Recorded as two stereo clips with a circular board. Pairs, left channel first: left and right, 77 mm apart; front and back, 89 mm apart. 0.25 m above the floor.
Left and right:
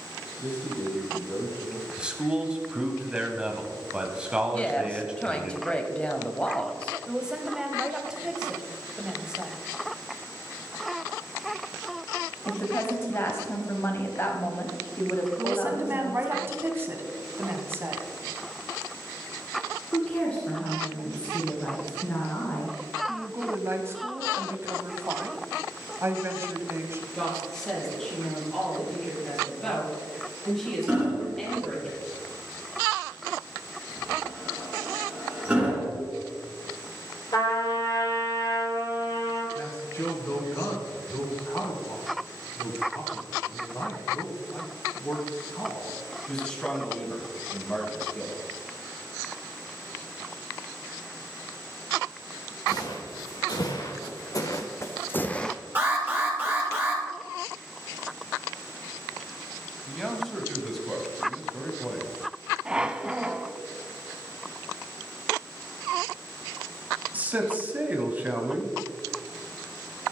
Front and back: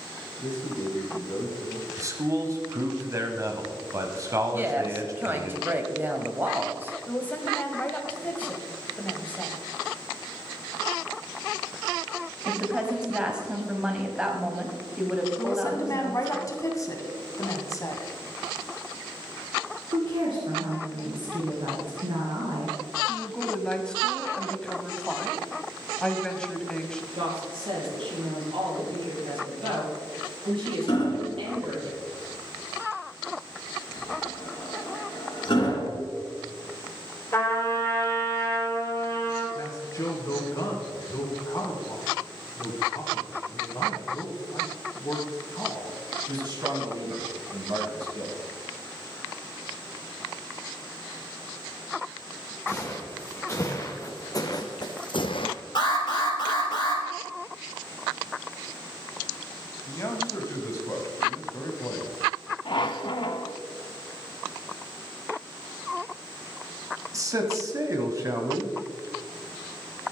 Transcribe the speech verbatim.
Schools proved their mettle by the scholars they educated. Yes, trying to break down the walls. We'll send the man right up to fix it, the man said. If the peasants had asked him for money at that moment, he would have told We'll send the man right up to fix it, the man said. Who cares for how many steelers? Not I. You go to night school and recover fine? I ventured anxiously. Gossip says that she knows all the wicked has about, and she is angry. Master Joe, no gun, no powder pump, no copper, no knife, no fight, words tall. She was a strong believer in market skill. The answer to this question is very plain. Set sail, shall we?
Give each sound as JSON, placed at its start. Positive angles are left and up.
{"t": 0.4, "sound": "a man speaking", "azimuth_deg": 40, "distance_m": 1.7}
{"t": 2.0, "sound": "a man speaking", "azimuth_deg": -160, "distance_m": 1.1}
{"t": 4.5, "sound": "a woman speaking", "azimuth_deg": 145, "distance_m": 1.2}
{"t": 7.1, "sound": "a woman speaking", "azimuth_deg": -25, "distance_m": 1.0}
{"t": 12.4, "sound": "a woman speaking", "azimuth_deg": 110, "distance_m": 1.6}
{"t": 15.4, "sound": "a woman speaking", "azimuth_deg": -40, "distance_m": 1.6}
{"t": 19.9, "sound": "a woman speaking", "azimuth_deg": 160, "distance_m": 3.0}
{"t": 23.1, "sound": "a woman speaking", "azimuth_deg": -75, "distance_m": 1.2}
{"t": 27.1, "sound": "a woman speaking", "azimuth_deg": 175, "distance_m": 5.0}
{"t": 30.9, "sound": "hammering", "azimuth_deg": -15, "distance_m": 2.5}
{"t": 37.3, "sound": "a trumpet", "azimuth_deg": 60, "distance_m": 4.0}
{"t": 39.5, "sound": "a man speaking", "azimuth_deg": 45, "distance_m": 3.0}
{"t": 46.3, "sound": "a man speaking", "azimuth_deg": 165, "distance_m": 2.5}
{"t": 52.7, "sound": "footsteps", "azimuth_deg": 65, "distance_m": 2.5}
{"t": 55.8, "sound": "an alarm", "azimuth_deg": -25, "distance_m": 4.0}
{"t": 59.9, "sound": "a man speaking", "azimuth_deg": 5, "distance_m": 1.4}
{"t": 62.6, "sound": "a squeak", "azimuth_deg": -15, "distance_m": 0.6}
{"t": 67.1, "sound": "a man speaking", "azimuth_deg": -150, "distance_m": 1.4}